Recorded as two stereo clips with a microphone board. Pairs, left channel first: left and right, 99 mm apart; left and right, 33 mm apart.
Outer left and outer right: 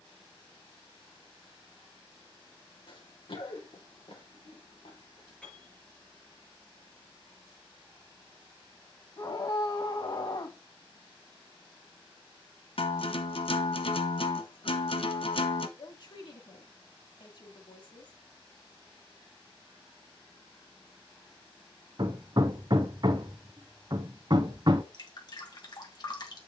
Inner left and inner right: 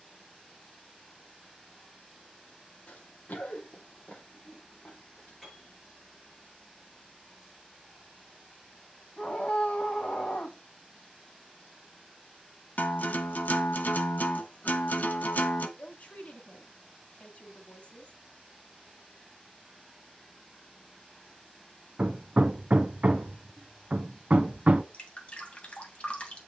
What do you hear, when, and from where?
2.9 s running footsteps: 60° left (ahead or behind), 3.5 m; by 5.3 s 65° left (ahead or behind), 5 m
5.4 s a piano: 10° left (ahead or behind), 4.5 m
9.2 s a scream: 50° left (ahead or behind), 1.5 m
12.8 s a guitar: 65° left (ahead or behind), 1.0 m
15.8 s a woman speaking: 50° left (ahead or behind), 2.0 m
22.0 s hammering: 45° right (ahead or behind), 0.8 m
24.9 s dripping: 45° left (ahead or behind), 1.9 m